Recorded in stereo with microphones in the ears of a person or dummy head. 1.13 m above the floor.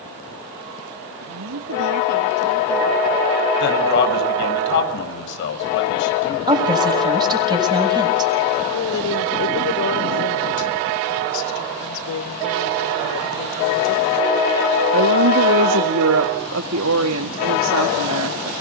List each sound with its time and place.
1.2 s a woman speaking: 90° right, 1.2 m; by 3.0 s 55° right (ahead or behind), 2.5 m
3.6 s a man speaking: 70° left (ahead or behind), 6 m
6.5 s a woman speaking: 20° right (ahead or behind), 7 m
8.7 s a woman speaking: 75° left (ahead or behind), 3 m
14.9 s a woman speaking: 70° right (ahead or behind), 1.6 m